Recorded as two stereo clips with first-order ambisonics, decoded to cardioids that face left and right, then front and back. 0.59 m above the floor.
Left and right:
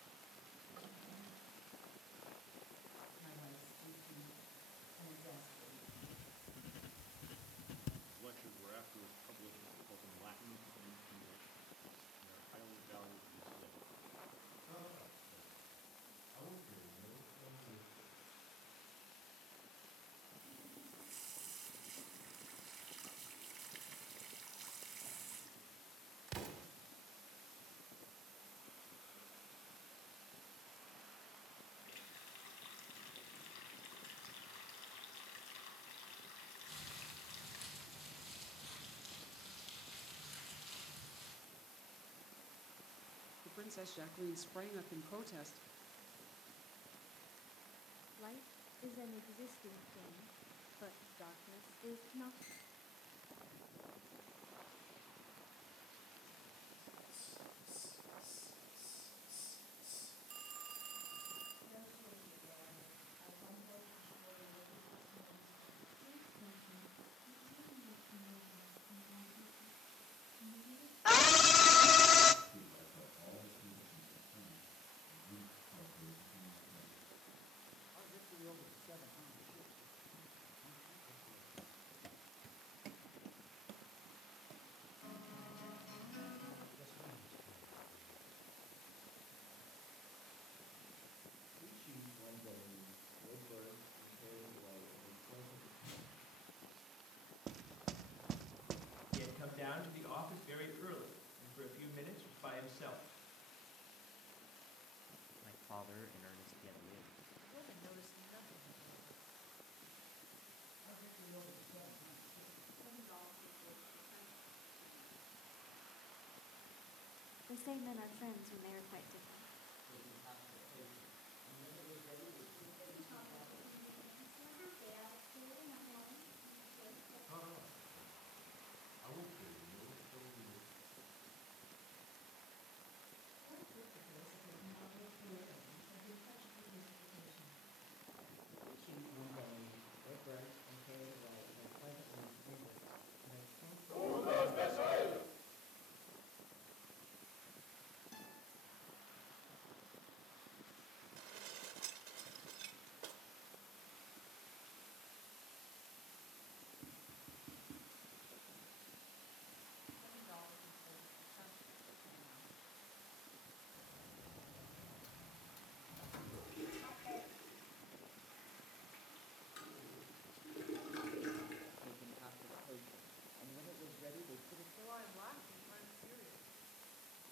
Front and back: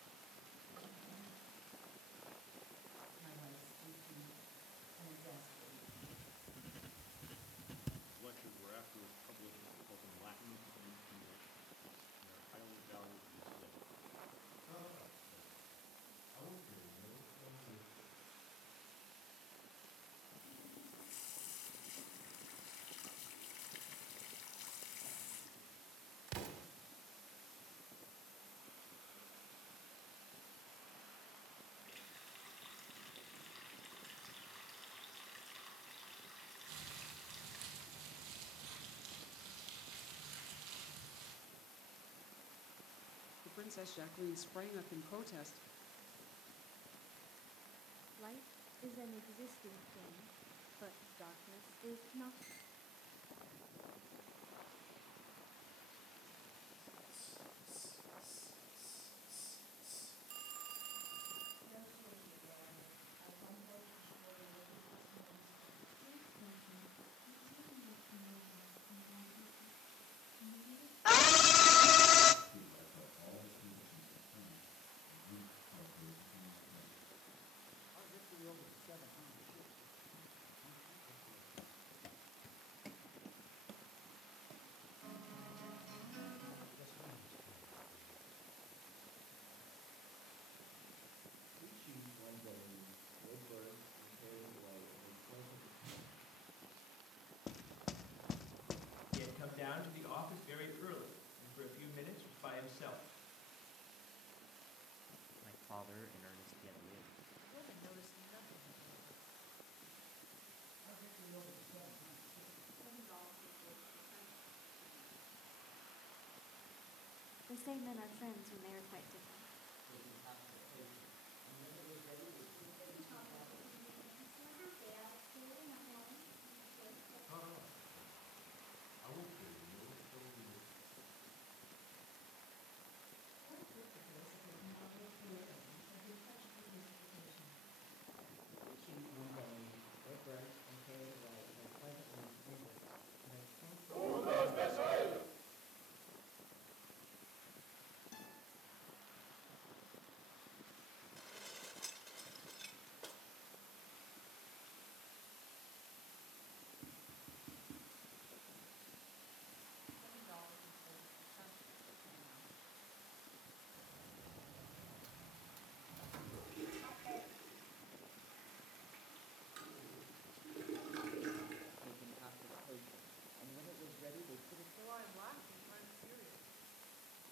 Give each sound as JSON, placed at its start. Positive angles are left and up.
{"t": 0.6, "sound": "a drawer", "azimuth_deg": -125, "distance_m": 1.5}
{"t": 3.2, "sound": "a woman speaking", "azimuth_deg": 125, "distance_m": 4.0}
{"t": 5.9, "sound": "writing", "azimuth_deg": 95, "distance_m": 0.6}
{"t": 8.1, "sound": "a man speaking", "azimuth_deg": -35, "distance_m": 1.0}
{"t": 14.7, "sound": "a man speaking", "azimuth_deg": 40, "distance_m": 4.5}
{"t": 20.4, "sound": "a running tap", "azimuth_deg": -20, "distance_m": 2.0}
{"t": 26.3, "sound": "an explosion", "azimuth_deg": -150, "distance_m": 1.9}
{"t": 31.9, "sound": "a running tap", "azimuth_deg": 90, "distance_m": 2.5}
{"t": 36.7, "sound": "crumpling", "azimuth_deg": 160, "distance_m": 4.5}
{"t": 43.5, "sound": "a woman speaking", "azimuth_deg": -5, "distance_m": 0.9}
{"t": 48.2, "sound": "a woman speaking", "azimuth_deg": 125, "distance_m": 0.8}
{"t": 52.4, "sound": "a clink", "azimuth_deg": 105, "distance_m": 5.0}
{"t": 56.8, "sound": "a hiss", "azimuth_deg": 80, "distance_m": 5.0}
{"t": 60.3, "sound": "a phone ringing", "azimuth_deg": -150, "distance_m": 1.5}
{"t": 61.6, "sound": "a woman speaking", "azimuth_deg": 180, "distance_m": 4.5}
{"t": 66.0, "sound": "a woman speaking", "azimuth_deg": 35, "distance_m": 5.5}
{"t": 71.0, "sound": "a scream", "azimuth_deg": 35, "distance_m": 0.9}
{"t": 72.4, "sound": "a man speaking", "azimuth_deg": 5, "distance_m": 5.5}
{"t": 77.9, "sound": "a man speaking", "azimuth_deg": 40, "distance_m": 1.8}
{"t": 81.6, "sound": "running footsteps", "azimuth_deg": 5, "distance_m": 0.9}
{"t": 85.0, "sound": "a guitar", "azimuth_deg": 135, "distance_m": 6.5}
{"t": 86.8, "sound": "a man speaking", "azimuth_deg": -5, "distance_m": 2.5}
{"t": 91.6, "sound": "a man speaking", "azimuth_deg": 160, "distance_m": 2.5}
{"t": 95.8, "sound": "a whoosh", "azimuth_deg": 130, "distance_m": 4.5}
{"t": 97.5, "sound": "knocking", "azimuth_deg": -45, "distance_m": 0.6}
{"t": 99.2, "sound": "a man speaking", "azimuth_deg": 35, "distance_m": 4.0}
{"t": 105.4, "sound": "a man speaking", "azimuth_deg": 95, "distance_m": 0.7}
{"t": 107.4, "sound": "a woman speaking", "azimuth_deg": 45, "distance_m": 2.0}
{"t": 110.8, "sound": "a man speaking", "azimuth_deg": 140, "distance_m": 9.5}
{"t": 112.8, "sound": "a woman speaking", "azimuth_deg": 105, "distance_m": 8.0}
{"t": 117.5, "sound": "a woman speaking", "azimuth_deg": 65, "distance_m": 1.2}
{"t": 119.9, "sound": "a man speaking", "azimuth_deg": -175, "distance_m": 5.0}
{"t": 122.8, "sound": "a woman speaking", "azimuth_deg": 135, "distance_m": 9.0}
{"t": 127.3, "sound": "a man speaking", "azimuth_deg": 35, "distance_m": 3.5}
{"t": 133.4, "sound": "a woman speaking", "azimuth_deg": 40, "distance_m": 4.0}
{"t": 138.6, "sound": "a man speaking", "azimuth_deg": 60, "distance_m": 2.0}
{"t": 143.9, "sound": "a shout", "azimuth_deg": 130, "distance_m": 2.5}
{"t": 148.1, "sound": "a guitar", "azimuth_deg": 25, "distance_m": 5.0}
{"t": 151.2, "sound": "dishes clattering", "azimuth_deg": -95, "distance_m": 1.1}
{"t": 156.8, "sound": "tapping", "azimuth_deg": -140, "distance_m": 1.5}
{"t": 160.0, "sound": "a woman speaking", "azimuth_deg": 130, "distance_m": 3.0}
{"t": 163.7, "sound": "a sliding door", "azimuth_deg": 140, "distance_m": 1.7}
{"t": 166.3, "sound": "a toilet flushing", "azimuth_deg": 140, "distance_m": 4.5}
{"t": 171.8, "sound": "a man speaking", "azimuth_deg": -165, "distance_m": 0.9}
{"t": 174.8, "sound": "a woman speaking", "azimuth_deg": 155, "distance_m": 2.5}